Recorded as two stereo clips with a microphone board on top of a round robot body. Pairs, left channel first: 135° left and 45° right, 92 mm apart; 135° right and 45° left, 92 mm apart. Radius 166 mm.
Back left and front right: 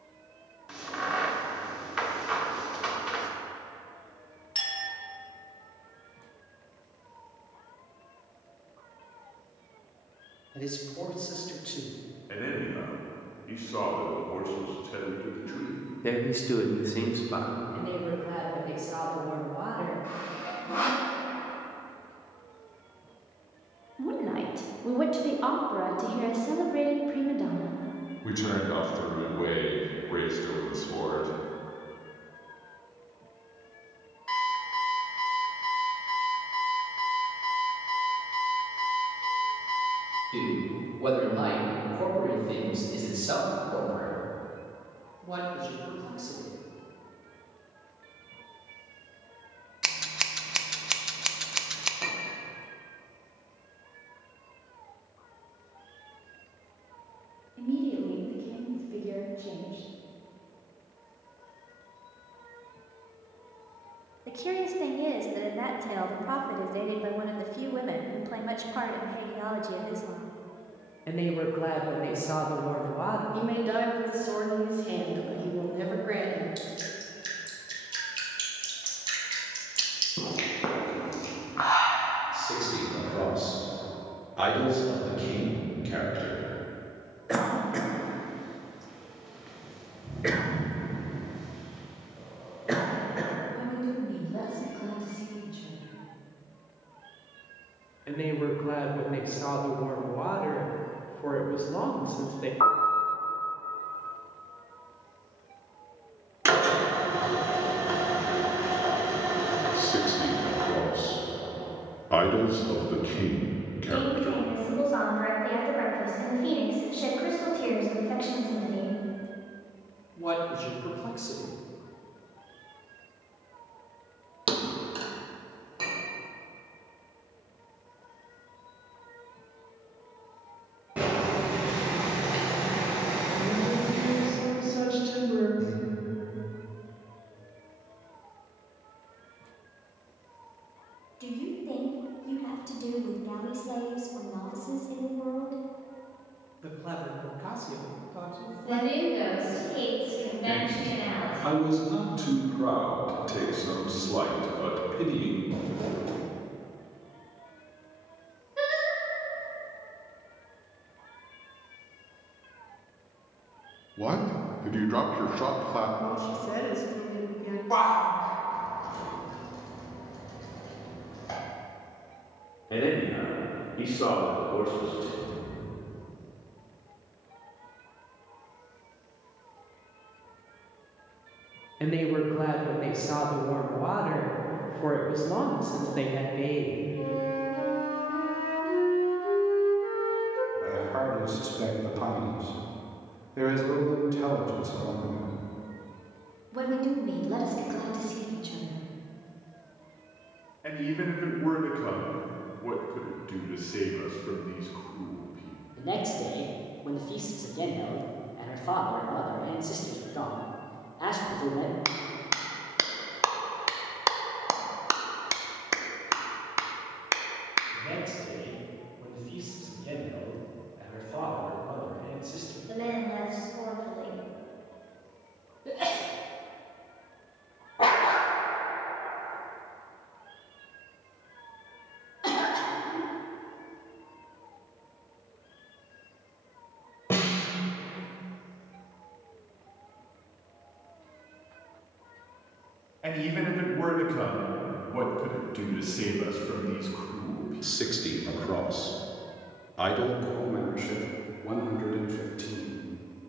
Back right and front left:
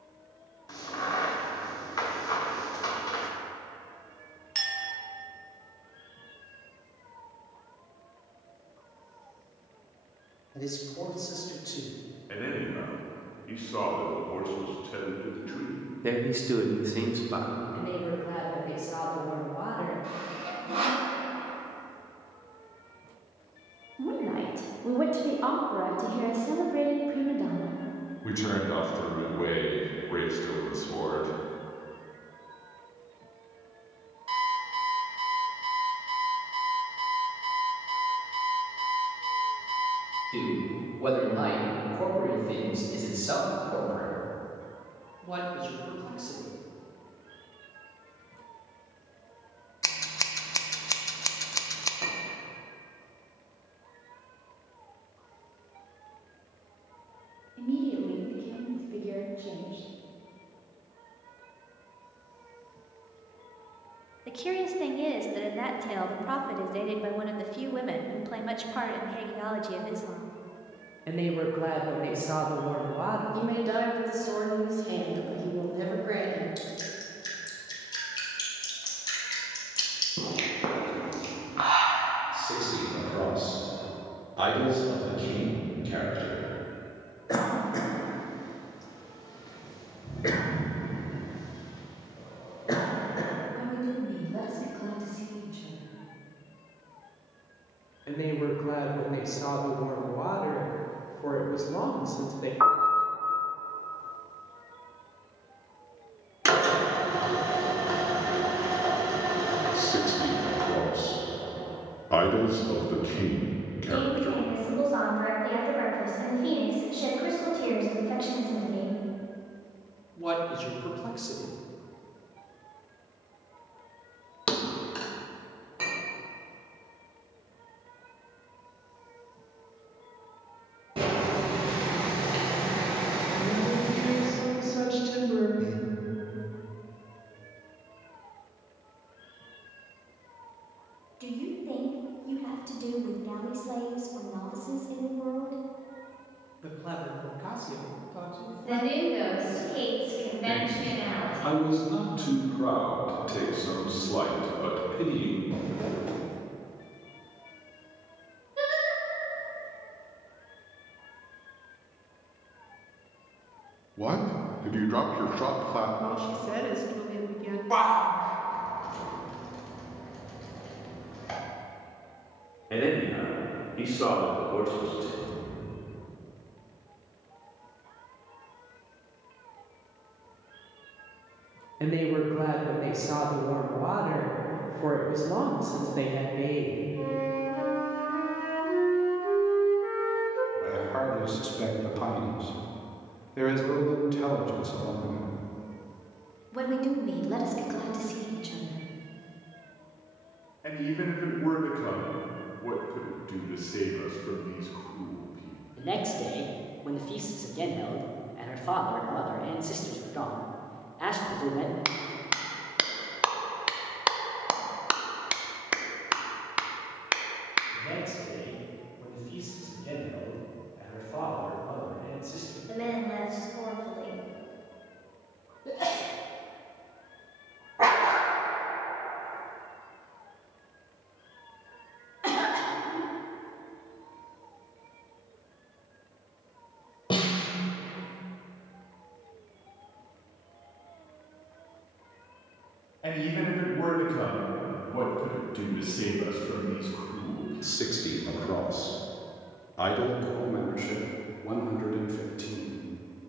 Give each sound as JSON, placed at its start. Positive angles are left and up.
{"t": 0.7, "sound": "a crack", "azimuth_deg": -125, "distance_m": 1.2}
{"t": 4.5, "sound": "a clink", "azimuth_deg": 145, "distance_m": 1.3}
{"t": 10.5, "sound": "a man speaking", "azimuth_deg": -155, "distance_m": 1.3}
{"t": 12.3, "sound": "a man speaking", "azimuth_deg": 165, "distance_m": 1.6}
{"t": 16.0, "sound": "a man speaking", "azimuth_deg": 90, "distance_m": 1.0}
{"t": 17.7, "sound": "a woman speaking", "azimuth_deg": -85, "distance_m": 1.2}
{"t": 20.0, "sound": "sawing", "azimuth_deg": 65, "distance_m": 0.6}
{"t": 24.0, "sound": "a woman speaking", "azimuth_deg": 30, "distance_m": 0.9}
{"t": 28.2, "sound": "a man speaking", "azimuth_deg": 175, "distance_m": 1.3}
{"t": 34.3, "sound": "an alarm clock", "azimuth_deg": 55, "distance_m": 1.1}
{"t": 40.3, "sound": "a man speaking", "azimuth_deg": -20, "distance_m": 2.0}
{"t": 45.2, "sound": "a man speaking", "azimuth_deg": -30, "distance_m": 1.8}
{"t": 49.8, "sound": "scissors", "azimuth_deg": -125, "distance_m": 0.6}
{"t": 52.0, "sound": "a clink", "azimuth_deg": 35, "distance_m": 0.9}
{"t": 57.6, "sound": "a woman speaking", "azimuth_deg": -5, "distance_m": 1.1}
{"t": 64.3, "sound": "a woman speaking", "azimuth_deg": -35, "distance_m": 0.9}
{"t": 71.1, "sound": "a woman speaking", "azimuth_deg": 95, "distance_m": 0.9}
{"t": 73.3, "sound": "a woman speaking", "azimuth_deg": 15, "distance_m": 1.4}
{"t": 76.6, "sound": "dripping", "azimuth_deg": -85, "distance_m": 0.8}
{"t": 80.2, "sound": "a pop", "azimuth_deg": 75, "distance_m": 0.7}
{"t": 82.3, "sound": "a man speaking", "azimuth_deg": 35, "distance_m": 1.7}
{"t": 87.3, "sound": "a cough", "azimuth_deg": -130, "distance_m": 1.4}
{"t": 93.5, "sound": "a woman speaking", "azimuth_deg": 100, "distance_m": 2.5}
{"t": 98.1, "sound": "a woman speaking", "azimuth_deg": -160, "distance_m": 1.1}
{"t": 102.6, "sound": "a piano", "azimuth_deg": 110, "distance_m": 2.0}
{"t": 106.5, "sound": "a drill", "azimuth_deg": 5, "distance_m": 1.4}
{"t": 109.7, "sound": "a man speaking", "azimuth_deg": -170, "distance_m": 1.0}
{"t": 113.9, "sound": "a woman speaking", "azimuth_deg": 65, "distance_m": 2.0}
{"t": 120.2, "sound": "a man speaking", "azimuth_deg": 140, "distance_m": 1.4}
{"t": 124.5, "sound": "a thud", "azimuth_deg": -55, "distance_m": 0.8}
{"t": 125.8, "sound": "a clink", "azimuth_deg": -25, "distance_m": 1.5}
{"t": 131.0, "sound": "boiling", "azimuth_deg": 30, "distance_m": 1.7}
{"t": 133.3, "sound": "a woman speaking", "azimuth_deg": -40, "distance_m": 1.4}
{"t": 135.6, "sound": "breathing", "azimuth_deg": 115, "distance_m": 0.7}
{"t": 141.2, "sound": "a woman speaking", "azimuth_deg": 95, "distance_m": 1.6}
{"t": 146.6, "sound": "a man speaking", "azimuth_deg": -5, "distance_m": 1.2}
{"t": 148.6, "sound": "a woman speaking", "azimuth_deg": 125, "distance_m": 2.0}
{"t": 150.5, "sound": "a man speaking", "azimuth_deg": -75, "distance_m": 1.7}
{"t": 155.5, "sound": "crumpling", "azimuth_deg": -30, "distance_m": 0.9}
{"t": 158.6, "sound": "singing", "azimuth_deg": 35, "distance_m": 1.6}
{"t": 164.0, "sound": "a man speaking", "azimuth_deg": 5, "distance_m": 0.9}
{"t": 166.0, "sound": "a woman speaking", "azimuth_deg": 120, "distance_m": 0.9}
{"t": 167.7, "sound": "a shout", "azimuth_deg": 145, "distance_m": 1.6}
{"t": 172.7, "sound": "a man speaking", "azimuth_deg": 135, "distance_m": 1.3}
{"t": 175.2, "sound": "an explosion", "azimuth_deg": 105, "distance_m": 0.7}
{"t": 181.8, "sound": "a woman speaking", "azimuth_deg": 60, "distance_m": 0.9}
{"t": 186.9, "sound": "a flute", "azimuth_deg": 115, "distance_m": 0.7}
{"t": 190.6, "sound": "a man speaking", "azimuth_deg": -55, "distance_m": 1.4}
{"t": 196.5, "sound": "a woman speaking", "azimuth_deg": -45, "distance_m": 1.3}
{"t": 200.6, "sound": "a man speaking", "azimuth_deg": -165, "distance_m": 1.0}
{"t": 205.8, "sound": "a man speaking", "azimuth_deg": 150, "distance_m": 1.2}
{"t": 211.8, "sound": "a clap", "azimuth_deg": -20, "distance_m": 0.6}
{"t": 217.7, "sound": "a man speaking", "azimuth_deg": -75, "distance_m": 1.9}
{"t": 222.7, "sound": "a woman speaking", "azimuth_deg": -40, "distance_m": 2.0}
{"t": 225.7, "sound": "a sneeze", "azimuth_deg": -115, "distance_m": 1.2}
{"t": 227.8, "sound": "a dog barking", "azimuth_deg": 105, "distance_m": 1.0}
{"t": 232.2, "sound": "a cough", "azimuth_deg": 110, "distance_m": 1.5}
{"t": 237.1, "sound": "a snare drum", "azimuth_deg": -160, "distance_m": 0.9}
{"t": 243.0, "sound": "a man speaking", "azimuth_deg": -120, "distance_m": 1.5}
{"t": 247.6, "sound": "a man speaking", "azimuth_deg": -145, "distance_m": 1.1}
{"t": 250.2, "sound": "a man speaking", "azimuth_deg": -170, "distance_m": 1.3}